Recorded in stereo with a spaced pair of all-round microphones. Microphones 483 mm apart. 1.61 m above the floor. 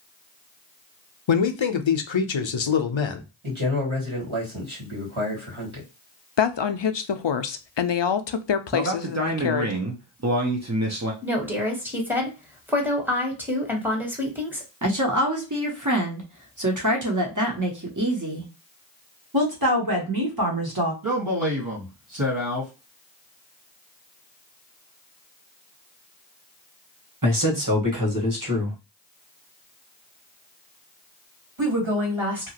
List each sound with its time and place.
1.3 s a man speaking: 70° left (ahead or behind), 0.6 m
3.4 s a man speaking: 80° right, 1.9 m
6.4 s a woman speaking: 60° left (ahead or behind), 0.5 m
8.7 s a man speaking: 35° right (ahead or behind), 0.6 m
11.2 s a woman speaking: 5° right (ahead or behind), 1.0 m
14.8 s a woman speaking: 40° right (ahead or behind), 1.0 m
19.3 s a woman speaking: 45° right (ahead or behind), 1.1 m
21.0 s a man speaking: 80° right, 2 m
27.2 s a man speaking: 40° right (ahead or behind), 1.4 m
31.6 s a woman speaking: 90° right, 1.9 m